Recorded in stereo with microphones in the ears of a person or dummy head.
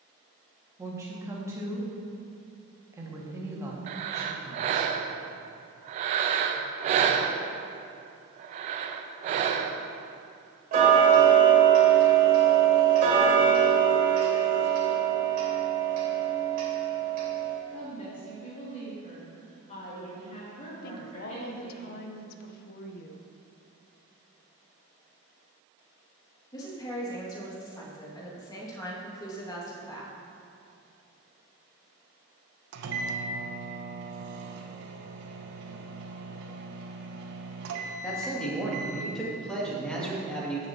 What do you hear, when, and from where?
0.8 s a woman speaking: 15° right (ahead or behind), 1.8 m
3.9 s breathing: 45° right (ahead or behind), 0.7 m
10.7 s ticking: 50° right (ahead or behind), 2.5 m
17.7 s a woman speaking: 40° left (ahead or behind), 2.5 m
20.8 s a woman speaking: 55° left (ahead or behind), 0.9 m
26.5 s a woman speaking: 20° left (ahead or behind), 2 m
32.7 s a microwave: 75° right (ahead or behind), 1.1 m
38.0 s a man speaking: 5° left (ahead or behind), 2.5 m